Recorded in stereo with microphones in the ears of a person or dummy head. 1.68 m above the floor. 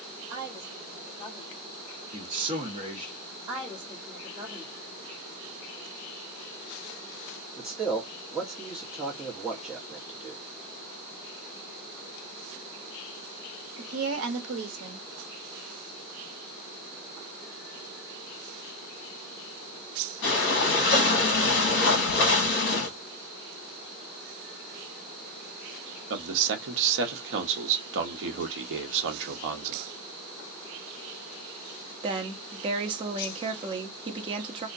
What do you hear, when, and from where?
0.3 s a woman speaking: 20° right (ahead or behind), 1.3 m; by 1.6 s 40° left (ahead or behind), 0.7 m
2.1 s a man speaking: 30° right (ahead or behind), 1.1 m
3.5 s a woman speaking: 5° right (ahead or behind), 1.2 m
7.6 s a man speaking: 5° right (ahead or behind), 1.0 m
13.8 s a woman speaking: 70° right (ahead or behind), 0.8 m
20.2 s breathing: 55° left (ahead or behind), 0.9 m
26.1 s a man speaking: 60° right (ahead or behind), 0.7 m
32.0 s a woman speaking: 25° right (ahead or behind), 0.7 m